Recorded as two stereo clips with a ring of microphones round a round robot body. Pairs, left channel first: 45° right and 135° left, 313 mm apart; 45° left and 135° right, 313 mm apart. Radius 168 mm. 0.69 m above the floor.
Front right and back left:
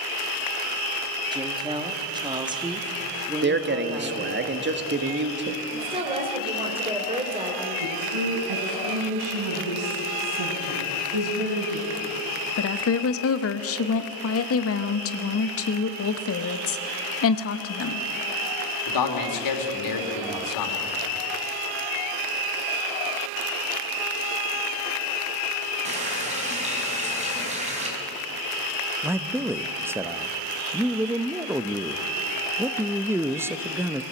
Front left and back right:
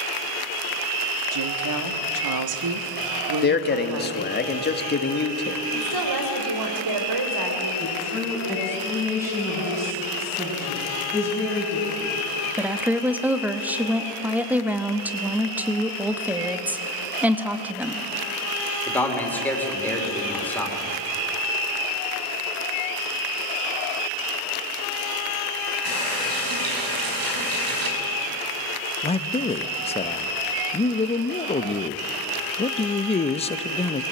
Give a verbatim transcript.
Jimtown, Charles Heath. They're getting the swag and just giving you tips. So that's what you want to get birds out of. The true explanation of something is very good. But after it was over, she went quietly round to one or two old ferrets and talked to them. The dogman scarcely dared to leave outside. "Why, Billy," said I, "you little metal you. What do you use such a gun as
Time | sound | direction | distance
1.3 | a woman speaking | 150° right | 1.4 m
3.4 | a man speaking | 90° left | 1.5 m
5.7 | a woman speaking | 150° right | 3 m
7.8 | a woman speaking | 145° left | 6.5 m
12.6 | a woman speaking | 50° right | 1.1 m
18.9 | a man speaking | 40° right | 3 m
25.9 | a running tap | 155° right | 4 m
29.0 | a man speaking | 65° left | 0.7 m